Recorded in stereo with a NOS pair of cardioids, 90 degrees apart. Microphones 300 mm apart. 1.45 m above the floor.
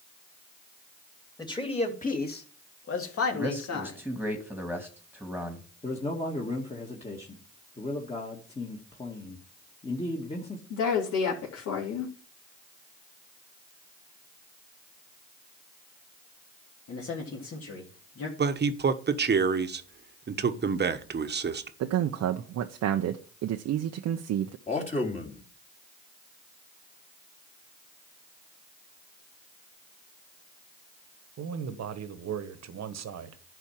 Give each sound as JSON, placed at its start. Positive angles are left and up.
{"t": 1.4, "sound": "a man speaking", "azimuth_deg": 10, "distance_m": 2.5}
{"t": 3.3, "sound": "a man speaking", "azimuth_deg": 5, "distance_m": 2.5}
{"t": 5.8, "sound": "a man speaking", "azimuth_deg": 20, "distance_m": 2.0}
{"t": 10.7, "sound": "a woman speaking", "azimuth_deg": 65, "distance_m": 3.5}
{"t": 16.9, "sound": "a man speaking", "azimuth_deg": 50, "distance_m": 2.5}
{"t": 18.4, "sound": "a man speaking", "azimuth_deg": -35, "distance_m": 1.3}
{"t": 21.8, "sound": "a man speaking", "azimuth_deg": -65, "distance_m": 0.8}
{"t": 24.7, "sound": "a man speaking", "azimuth_deg": 20, "distance_m": 2.5}
{"t": 31.4, "sound": "a man speaking", "azimuth_deg": -60, "distance_m": 1.4}